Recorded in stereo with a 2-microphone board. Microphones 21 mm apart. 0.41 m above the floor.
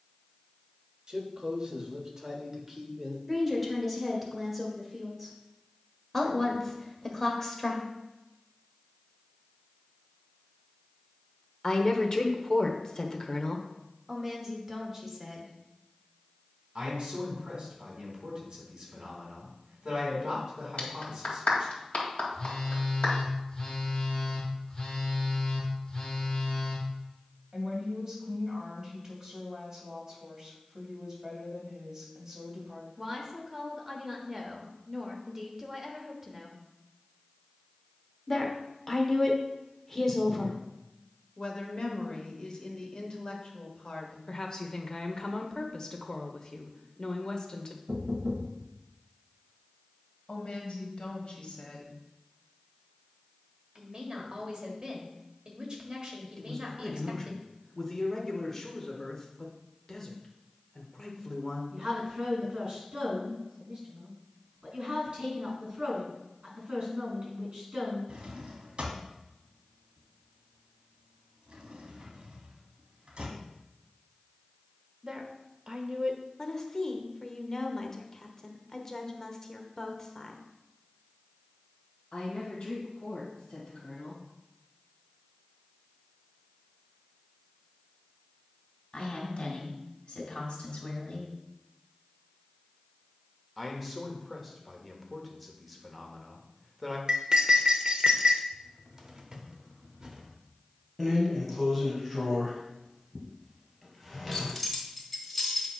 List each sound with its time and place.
1.1 s a man speaking: 40° right (ahead or behind), 1.3 m; by 3.2 s 10° right (ahead or behind), 1.3 m
3.3 s a woman speaking: 5° right (ahead or behind), 1.5 m
6.1 s a woman speaking: 15° left (ahead or behind), 1.4 m
11.6 s a woman speaking: 30° left (ahead or behind), 0.9 m
14.1 s a woman speaking: 20° right (ahead or behind), 1.3 m
16.8 s a man speaking: 40° right (ahead or behind), 3 m
20.8 s a clap: 60° left (ahead or behind), 2.0 m
22.3 s a phone buzzing: 35° left (ahead or behind), 1.8 m
27.5 s a woman speaking: 25° right (ahead or behind), 2.5 m
33.0 s a woman speaking: 15° right (ahead or behind), 1.0 m
38.3 s a woman speaking: 15° left (ahead or behind), 1.0 m
41.4 s a woman speaking: 45° left (ahead or behind), 1.2 m
44.3 s a woman speaking: 30° left (ahead or behind), 0.9 m
47.9 s knocking: 50° right (ahead or behind), 0.9 m
50.3 s a woman speaking: 50° left (ahead or behind), 1.8 m
53.8 s a woman speaking: 40° right (ahead or behind), 1.8 m
56.4 s a man speaking: 15° left (ahead or behind), 1.0 m
61.7 s a woman speaking: 50° right (ahead or behind), 3.5 m
68.1 s a drawer: 55° right (ahead or behind), 1.4 m
75.0 s a woman speaking: 35° right (ahead or behind), 0.9 m
76.4 s a woman speaking: 25° left (ahead or behind), 0.9 m
82.1 s a woman speaking: 45° left (ahead or behind), 1.7 m
88.9 s a woman speaking: 55° left (ahead or behind), 2.5 m
93.6 s a man speaking: centre (ahead or behind), 1.1 m
97.1 s cutlery clinking: 40° right (ahead or behind), 0.7 m
98.5 s a cupboard door: 30° right (ahead or behind), 1.2 m
101.0 s a drawer: centre (ahead or behind), 2 m
104.3 s keys jangling: 10° left (ahead or behind), 1.2 m